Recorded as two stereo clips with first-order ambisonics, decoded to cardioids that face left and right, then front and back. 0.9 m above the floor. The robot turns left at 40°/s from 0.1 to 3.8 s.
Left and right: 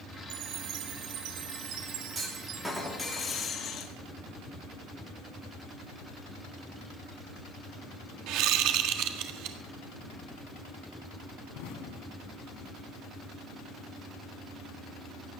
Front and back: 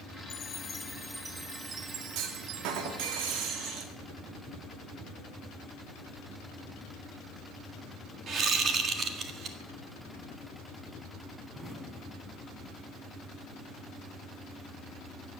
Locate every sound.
0.3 s a chime: 55° right, 0.7 m; by 3.1 s 170° right, 0.7 m
2.1 s a clunk: 155° right, 2.0 m; by 3.9 s 140° left, 2.0 m
8.3 s a whoosh: 120° right, 1.5 m
11.6 s an explosion: 100° left, 1.8 m